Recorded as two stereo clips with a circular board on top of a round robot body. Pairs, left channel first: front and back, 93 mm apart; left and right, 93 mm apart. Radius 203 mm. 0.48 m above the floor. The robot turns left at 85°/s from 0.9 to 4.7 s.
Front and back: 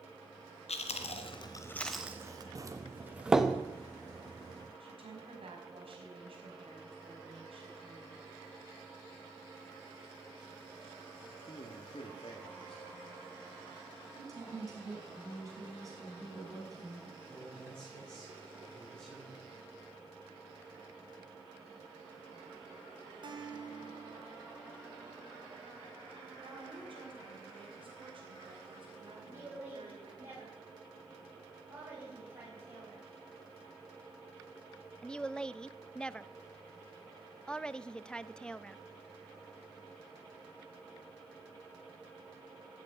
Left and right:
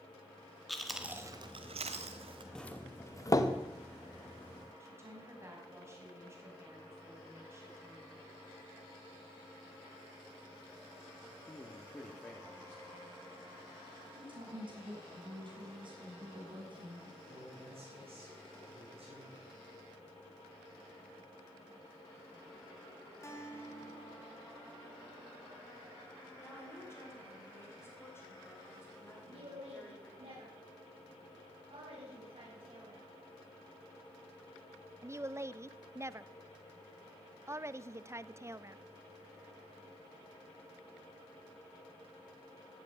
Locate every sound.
0.7 s chewing: straight ahead, 0.9 m; by 2.5 s 130° right, 0.9 m
2.5 s a doorbell: 170° left, 1.5 m; by 3.6 s 80° left, 1.5 m
4.8 s a woman speaking: 155° right, 4.5 m
11.2 s a man speaking: 20° left, 2.0 m
14.2 s a woman speaking: 125° right, 5.5 m
17.2 s a man speaking: 80° right, 5.5 m
23.2 s a guitar: 150° left, 2.5 m
26.4 s a woman speaking: 150° left, 3.5 m
29.2 s a woman speaking: 115° right, 5 m
35.0 s a woman speaking: 70° right, 0.7 m